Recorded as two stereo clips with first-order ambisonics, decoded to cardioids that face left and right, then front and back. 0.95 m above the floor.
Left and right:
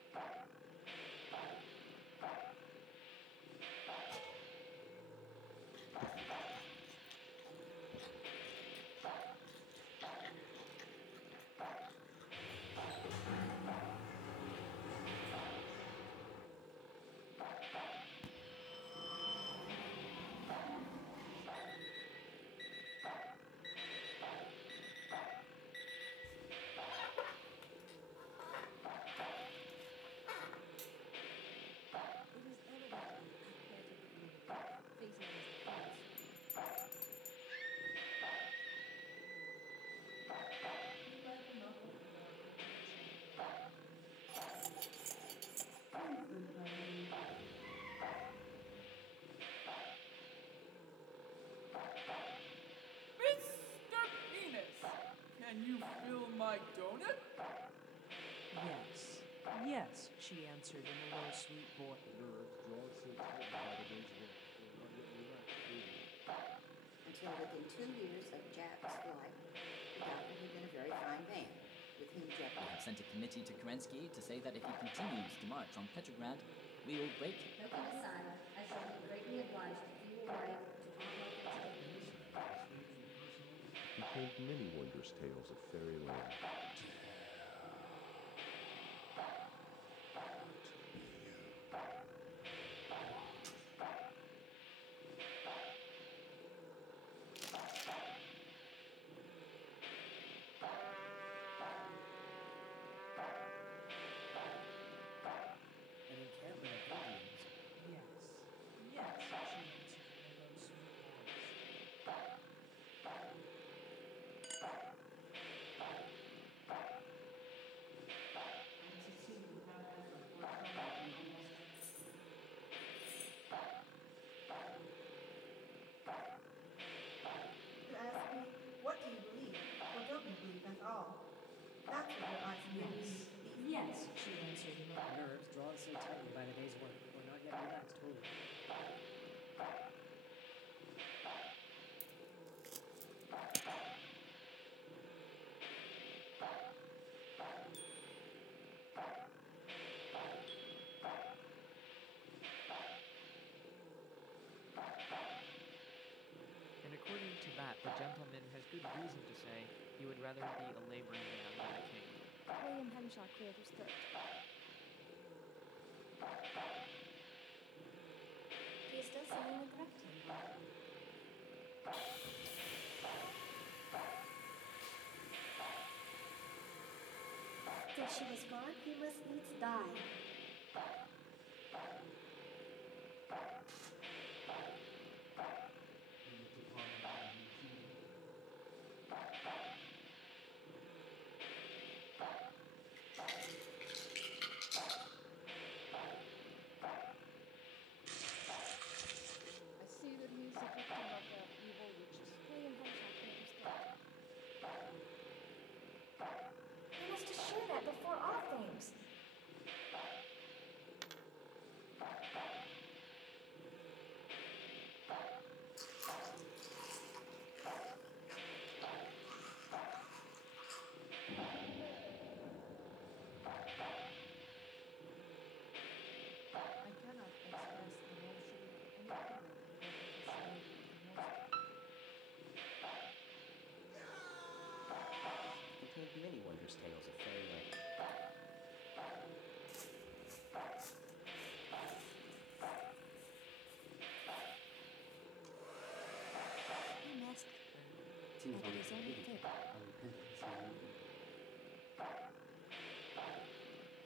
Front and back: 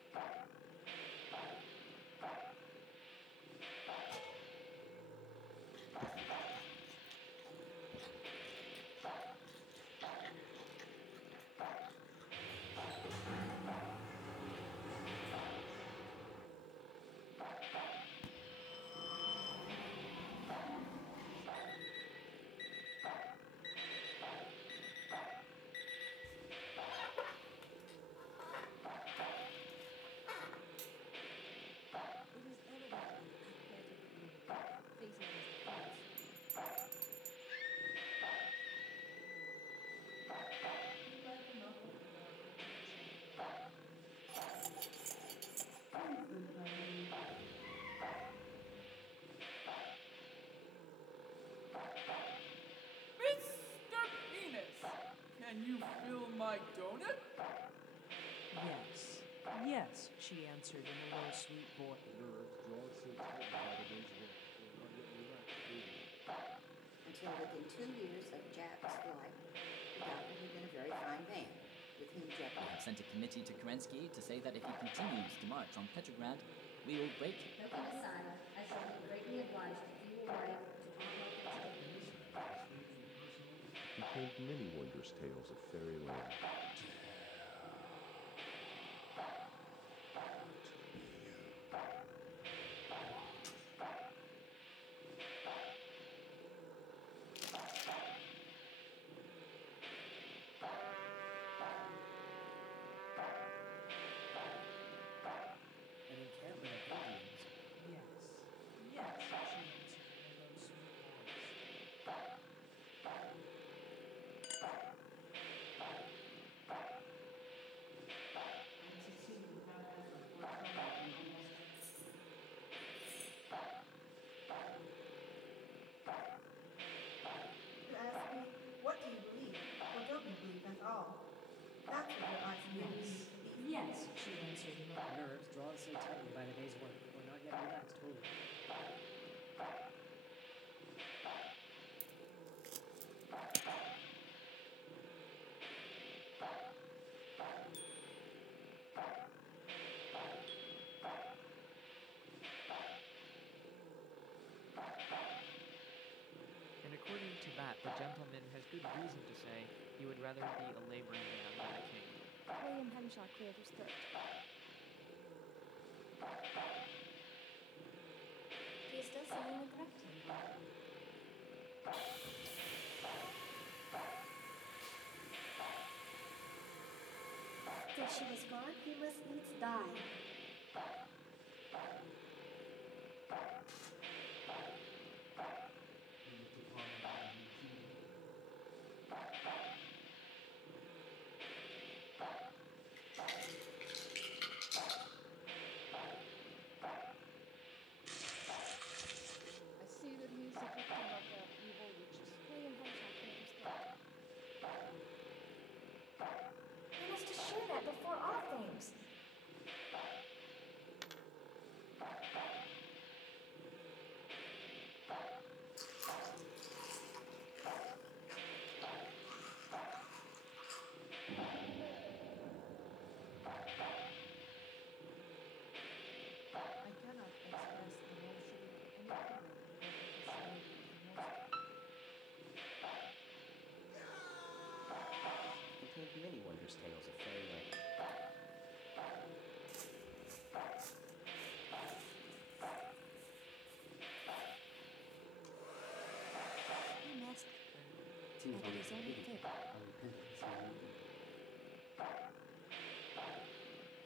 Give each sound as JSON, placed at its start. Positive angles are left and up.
{"t": 4.1, "sound": "a bell", "azimuth_deg": 20, "distance_m": 7.0}
{"t": 5.7, "sound": "chewing", "azimuth_deg": 65, "distance_m": 5.0}
{"t": 12.3, "sound": "a sliding door", "azimuth_deg": 75, "distance_m": 2.5}
{"t": 18.2, "sound": "a phone ringing", "azimuth_deg": 20, "distance_m": 4.5}
{"t": 21.5, "sound": "an alarm clock", "azimuth_deg": 15, "distance_m": 9.0}
{"t": 26.2, "sound": "a squeak", "azimuth_deg": 60, "distance_m": 1.4}
{"t": 30.8, "sound": "cutlery clinking", "azimuth_deg": -155, "distance_m": 1.0}
{"t": 32.3, "sound": "a woman speaking", "azimuth_deg": -95, "distance_m": 1.2}
{"t": 36.2, "sound": "a bell", "azimuth_deg": 155, "distance_m": 1.8}
{"t": 37.5, "sound": "a scream", "azimuth_deg": 0, "distance_m": 5.5}
{"t": 41.1, "sound": "a woman speaking", "azimuth_deg": 75, "distance_m": 6.5}
{"t": 44.3, "sound": "cutlery clinking", "azimuth_deg": -125, "distance_m": 2.5}
{"t": 45.9, "sound": "a woman speaking", "azimuth_deg": 35, "distance_m": 6.0}
{"t": 47.3, "sound": "a cat meowing", "azimuth_deg": 5, "distance_m": 9.5}
{"t": 53.2, "sound": "a shout", "azimuth_deg": -105, "distance_m": 2.0}
{"t": 58.5, "sound": "a woman speaking", "azimuth_deg": -15, "distance_m": 0.9}
{"t": 62.1, "sound": "a man speaking", "azimuth_deg": 125, "distance_m": 0.9}
{"t": 67.0, "sound": "a woman speaking", "azimuth_deg": 60, "distance_m": 2.5}
{"t": 72.6, "sound": "a man speaking", "azimuth_deg": 170, "distance_m": 1.2}
{"t": 77.6, "sound": "a woman speaking", "azimuth_deg": -15, "distance_m": 6.5}
{"t": 81.8, "sound": "a man speaking", "azimuth_deg": 30, "distance_m": 8.5}
{"t": 83.8, "sound": "a man speaking", "azimuth_deg": 70, "distance_m": 0.8}
{"t": 86.8, "sound": "whispering", "azimuth_deg": 60, "distance_m": 7.5}
{"t": 93.4, "sound": "a camera shutter", "azimuth_deg": -35, "distance_m": 4.5}
{"t": 97.3, "sound": "crumpling", "azimuth_deg": 5, "distance_m": 1.3}
{"t": 100.7, "sound": "a trumpet", "azimuth_deg": -175, "distance_m": 1.4}
{"t": 106.1, "sound": "a man speaking", "azimuth_deg": -140, "distance_m": 1.9}
{"t": 107.8, "sound": "a woman speaking", "azimuth_deg": -55, "distance_m": 4.5}
{"t": 114.4, "sound": "a clink", "azimuth_deg": -5, "distance_m": 0.9}
{"t": 118.8, "sound": "a man speaking", "azimuth_deg": -40, "distance_m": 8.0}
{"t": 121.7, "sound": "keys jangling", "azimuth_deg": 75, "distance_m": 8.5}
{"t": 127.9, "sound": "a woman speaking", "azimuth_deg": -5, "distance_m": 4.5}
{"t": 132.6, "sound": "a woman speaking", "azimuth_deg": 75, "distance_m": 8.5}
{"t": 135.1, "sound": "a man speaking", "azimuth_deg": 95, "distance_m": 1.7}
{"t": 142.0, "sound": "scissors", "azimuth_deg": -155, "distance_m": 1.0}
{"t": 147.7, "sound": "a bicycle bell", "azimuth_deg": 5, "distance_m": 3.5}
{"t": 150.5, "sound": "a chime", "azimuth_deg": 150, "distance_m": 2.5}
{"t": 156.8, "sound": "a man speaking", "azimuth_deg": 180, "distance_m": 0.6}
{"t": 162.6, "sound": "a woman speaking", "azimuth_deg": 150, "distance_m": 0.7}
{"t": 168.9, "sound": "a woman speaking", "azimuth_deg": -55, "distance_m": 3.0}
{"t": 171.9, "sound": "sawing", "azimuth_deg": 70, "distance_m": 3.0}
{"t": 177.9, "sound": "a woman speaking", "azimuth_deg": -115, "distance_m": 3.0}
{"t": 183.7, "sound": "dishes clattering", "azimuth_deg": -35, "distance_m": 1.9}
{"t": 186.2, "sound": "a man speaking", "azimuth_deg": 15, "distance_m": 9.5}
{"t": 193.0, "sound": "a crack", "azimuth_deg": 35, "distance_m": 10.0}
{"t": 198.1, "sound": "crumpling", "azimuth_deg": -100, "distance_m": 1.7}
{"t": 199.8, "sound": "a woman speaking", "azimuth_deg": 95, "distance_m": 1.4}
{"t": 202.5, "sound": "a woman speaking", "azimuth_deg": -110, "distance_m": 1.1}
{"t": 207.0, "sound": "a woman speaking", "azimuth_deg": -70, "distance_m": 4.5}
{"t": 211.0, "sound": "a dropped coin", "azimuth_deg": -90, "distance_m": 0.6}
{"t": 215.8, "sound": "chewing", "azimuth_deg": 25, "distance_m": 4.5}
{"t": 221.3, "sound": "an explosion", "azimuth_deg": 145, "distance_m": 1.0}
{"t": 226.8, "sound": "a woman speaking", "azimuth_deg": 15, "distance_m": 1.7}
{"t": 231.5, "sound": "a piano", "azimuth_deg": -110, "distance_m": 1.0}
{"t": 233.9, "sound": "a scream", "azimuth_deg": 10, "distance_m": 4.0}
{"t": 235.7, "sound": "a man speaking", "azimuth_deg": 80, "distance_m": 1.4}
{"t": 237.7, "sound": "a chime", "azimuth_deg": -175, "distance_m": 1.2}
{"t": 239.7, "sound": "footsteps", "azimuth_deg": -170, "distance_m": 2.5}
{"t": 245.4, "sound": "a hair dryer", "azimuth_deg": 15, "distance_m": 6.0}
{"t": 247.0, "sound": "a woman speaking", "azimuth_deg": 105, "distance_m": 0.6}
{"t": 248.4, "sound": "a man speaking", "azimuth_deg": -10, "distance_m": 2.0}